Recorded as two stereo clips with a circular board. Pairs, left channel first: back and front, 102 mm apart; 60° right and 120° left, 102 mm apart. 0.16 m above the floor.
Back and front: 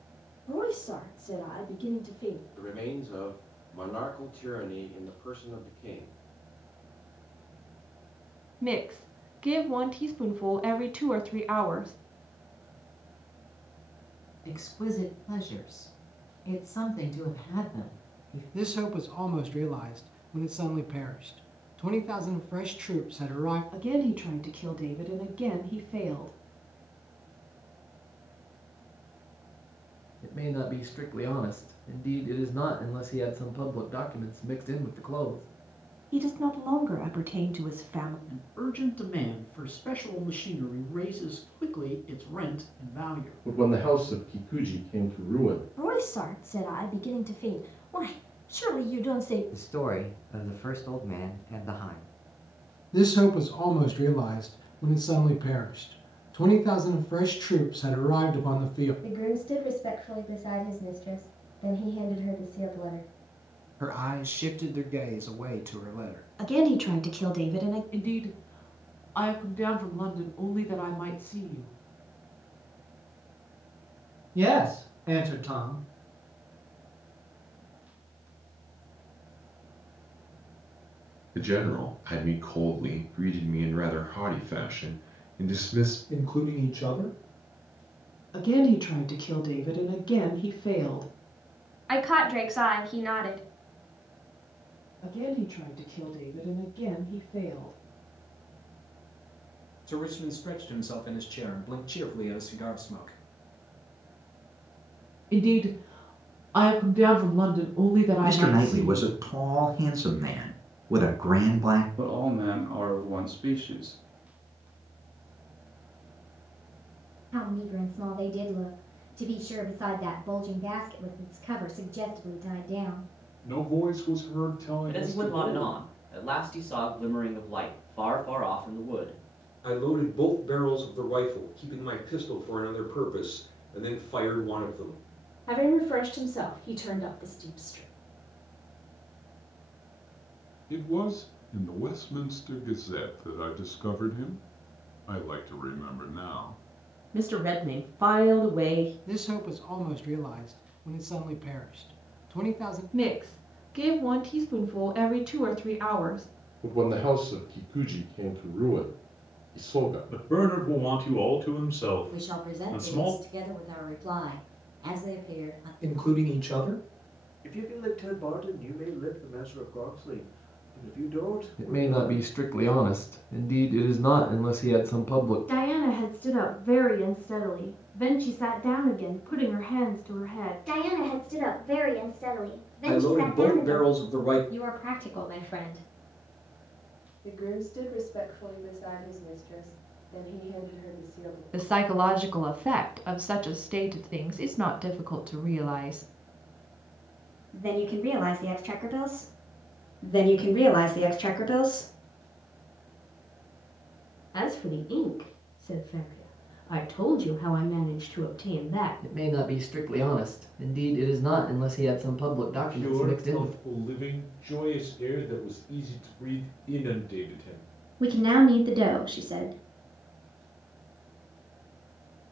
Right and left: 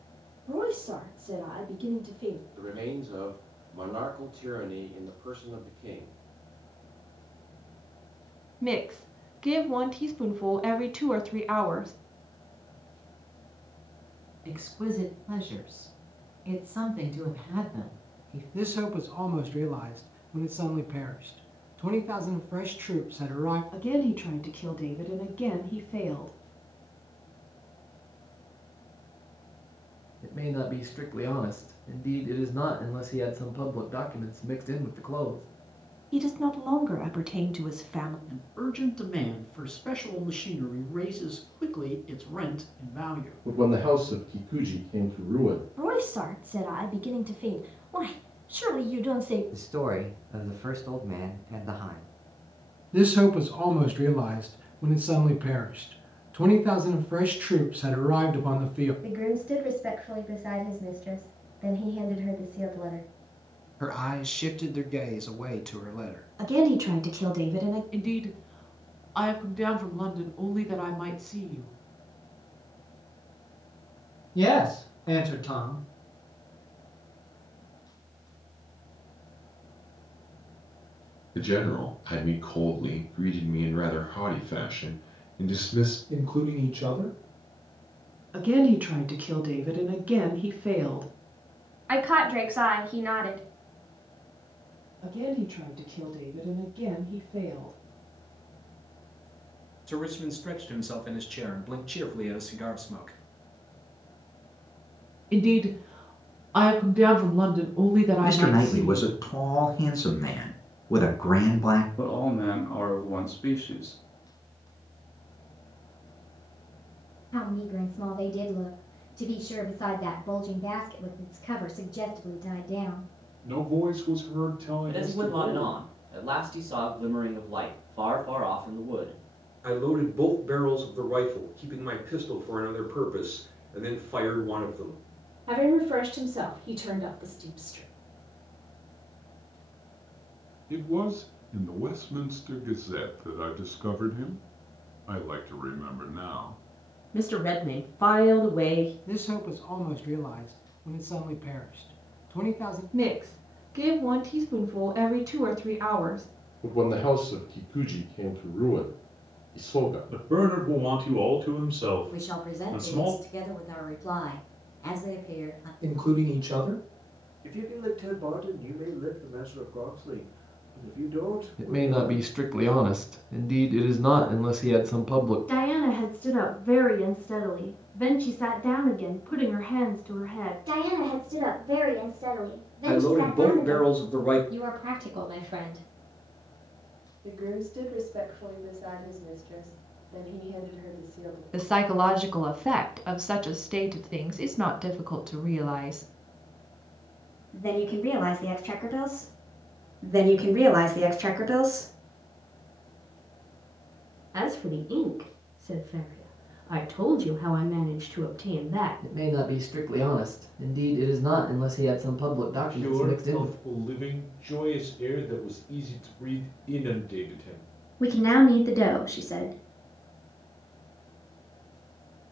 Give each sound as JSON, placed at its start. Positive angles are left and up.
{"t": 0.5, "sound": "a woman speaking", "azimuth_deg": 135, "distance_m": 4.0}
{"t": 2.5, "sound": "a man speaking", "azimuth_deg": 105, "distance_m": 5.0}
{"t": 8.6, "sound": "a woman speaking", "azimuth_deg": 55, "distance_m": 1.0}
{"t": 14.4, "sound": "a woman speaking", "azimuth_deg": 170, "distance_m": 1.3}
{"t": 18.5, "sound": "a man speaking", "azimuth_deg": 75, "distance_m": 1.1}
{"t": 23.7, "sound": "a woman speaking", "azimuth_deg": -50, "distance_m": 1.0}
{"t": 30.2, "sound": "a man speaking", "azimuth_deg": -120, "distance_m": 1.7}
{"t": 36.1, "sound": "a woman speaking", "azimuth_deg": 45, "distance_m": 1.2}
{"t": 38.3, "sound": "a man speaking", "azimuth_deg": -135, "distance_m": 1.7}
{"t": 43.5, "sound": "a man speaking", "azimuth_deg": 105, "distance_m": 3.0}
{"t": 45.8, "sound": "a woman speaking", "azimuth_deg": 165, "distance_m": 1.3}
{"t": 49.5, "sound": "a man speaking", "azimuth_deg": 140, "distance_m": 1.2}
{"t": 52.9, "sound": "a man speaking", "azimuth_deg": -170, "distance_m": 1.5}
{"t": 59.0, "sound": "a woman speaking", "azimuth_deg": -165, "distance_m": 3.0}
{"t": 63.8, "sound": "a man speaking", "azimuth_deg": 15, "distance_m": 1.1}
{"t": 66.4, "sound": "a woman speaking", "azimuth_deg": 90, "distance_m": 1.9}
{"t": 67.9, "sound": "a woman speaking", "azimuth_deg": -150, "distance_m": 1.3}
{"t": 74.3, "sound": "a man speaking", "azimuth_deg": -55, "distance_m": 2.0}
{"t": 81.3, "sound": "a man speaking", "azimuth_deg": -60, "distance_m": 1.9}
{"t": 86.1, "sound": "a man speaking", "azimuth_deg": 130, "distance_m": 4.0}
{"t": 88.3, "sound": "a woman speaking", "azimuth_deg": -170, "distance_m": 1.6}
{"t": 91.9, "sound": "a woman speaking", "azimuth_deg": 80, "distance_m": 1.4}
{"t": 95.0, "sound": "a woman speaking", "azimuth_deg": 125, "distance_m": 4.0}
{"t": 99.9, "sound": "a man speaking", "azimuth_deg": -150, "distance_m": 2.5}
{"t": 105.3, "sound": "a woman speaking", "azimuth_deg": 60, "distance_m": 1.5}
{"t": 108.2, "sound": "a man speaking", "azimuth_deg": -35, "distance_m": 1.8}
{"t": 112.0, "sound": "a man speaking", "azimuth_deg": -15, "distance_m": 1.7}
{"t": 117.3, "sound": "a woman speaking", "azimuth_deg": -50, "distance_m": 1.7}
{"t": 123.4, "sound": "a man speaking", "azimuth_deg": 130, "distance_m": 5.0}
{"t": 124.9, "sound": "a man speaking", "azimuth_deg": 100, "distance_m": 3.5}
{"t": 129.6, "sound": "a man speaking", "azimuth_deg": 180, "distance_m": 3.0}
{"t": 135.5, "sound": "a woman speaking", "azimuth_deg": 130, "distance_m": 5.5}
{"t": 140.7, "sound": "a man speaking", "azimuth_deg": 160, "distance_m": 1.2}
{"t": 147.1, "sound": "a woman speaking", "azimuth_deg": -35, "distance_m": 1.1}
{"t": 149.1, "sound": "a man speaking", "azimuth_deg": -80, "distance_m": 1.0}
{"t": 152.9, "sound": "a woman speaking", "azimuth_deg": 80, "distance_m": 2.0}
{"t": 156.6, "sound": "a man speaking", "azimuth_deg": -40, "distance_m": 2.5}
{"t": 160.1, "sound": "a man speaking", "azimuth_deg": 120, "distance_m": 3.5}
{"t": 162.1, "sound": "a woman speaking", "azimuth_deg": -20, "distance_m": 2.5}
{"t": 165.8, "sound": "a man speaking", "azimuth_deg": 95, "distance_m": 4.0}
{"t": 167.4, "sound": "a man speaking", "azimuth_deg": 100, "distance_m": 3.5}
{"t": 171.6, "sound": "a man speaking", "azimuth_deg": -165, "distance_m": 1.2}
{"t": 175.5, "sound": "a woman speaking", "azimuth_deg": -120, "distance_m": 1.5}
{"t": 180.7, "sound": "a woman speaking", "azimuth_deg": 95, "distance_m": 4.0}
{"t": 182.9, "sound": "a man speaking", "azimuth_deg": -130, "distance_m": 2.5}
{"t": 184.5, "sound": "a woman speaking", "azimuth_deg": 110, "distance_m": 5.0}
{"t": 187.2, "sound": "a woman speaking", "azimuth_deg": 130, "distance_m": 5.0}
{"t": 191.5, "sound": "a woman speaking", "azimuth_deg": 55, "distance_m": 1.1}
{"t": 197.5, "sound": "a woman speaking", "azimuth_deg": -45, "distance_m": 1.2}
{"t": 200.0, "sound": "a woman speaking", "azimuth_deg": 170, "distance_m": 1.9}
{"t": 204.3, "sound": "a woman speaking", "azimuth_deg": 160, "distance_m": 2.0}
{"t": 209.0, "sound": "a man speaking", "azimuth_deg": 80, "distance_m": 3.5}
{"t": 212.6, "sound": "a man speaking", "azimuth_deg": -120, "distance_m": 2.5}
{"t": 218.0, "sound": "a woman speaking", "azimuth_deg": -15, "distance_m": 1.7}